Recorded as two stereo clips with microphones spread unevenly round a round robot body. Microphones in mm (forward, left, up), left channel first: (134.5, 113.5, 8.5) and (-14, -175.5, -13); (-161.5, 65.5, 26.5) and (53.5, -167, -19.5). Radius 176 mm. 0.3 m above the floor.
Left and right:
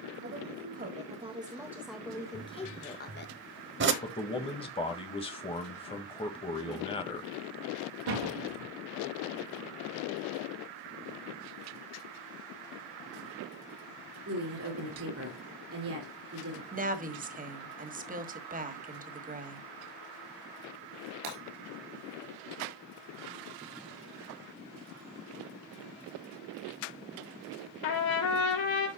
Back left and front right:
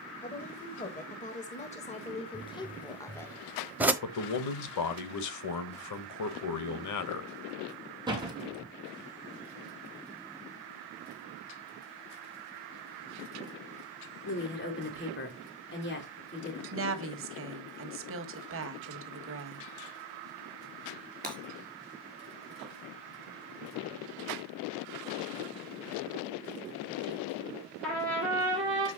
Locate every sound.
0.2 s a woman speaking: 160° right, 1.7 m; by 3.3 s 40° left, 1.3 m
2.3 s a pop: 120° right, 1.2 m
4.0 s a man speaking: 135° left, 1.4 m
8.1 s a door slam: 120° right, 3 m
14.2 s a woman speaking: 170° right, 4 m
16.7 s a woman speaking: 65° right, 1.6 m
21.2 s breaking glass: 110° right, 6 m
27.8 s a trumpet: 40° left, 4 m